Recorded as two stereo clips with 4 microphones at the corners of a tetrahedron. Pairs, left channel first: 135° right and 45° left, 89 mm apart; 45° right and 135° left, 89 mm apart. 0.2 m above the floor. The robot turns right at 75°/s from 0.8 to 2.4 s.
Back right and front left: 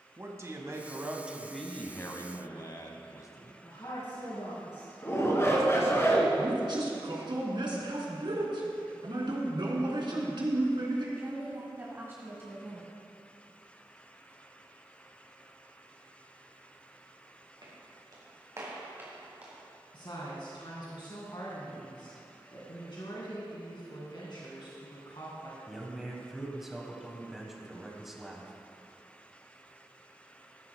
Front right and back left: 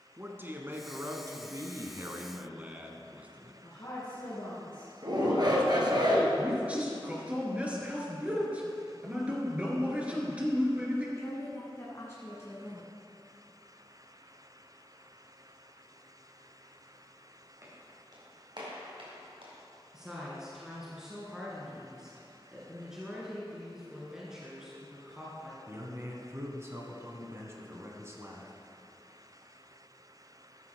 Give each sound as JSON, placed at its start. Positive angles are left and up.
{"t": 0.2, "sound": "a man speaking", "azimuth_deg": 80, "distance_m": 1.3}
{"t": 3.6, "sound": "a woman speaking", "azimuth_deg": -80, "distance_m": 4.0}
{"t": 5.0, "sound": "a shout", "azimuth_deg": 165, "distance_m": 2.5}
{"t": 6.4, "sound": "a man speaking", "azimuth_deg": 60, "distance_m": 2.5}
{"t": 11.2, "sound": "a woman speaking", "azimuth_deg": -10, "distance_m": 1.4}
{"t": 17.6, "sound": "footsteps", "azimuth_deg": 80, "distance_m": 3.5}
{"t": 19.9, "sound": "a woman speaking", "azimuth_deg": -145, "distance_m": 2.5}
{"t": 25.7, "sound": "a man speaking", "azimuth_deg": 130, "distance_m": 1.8}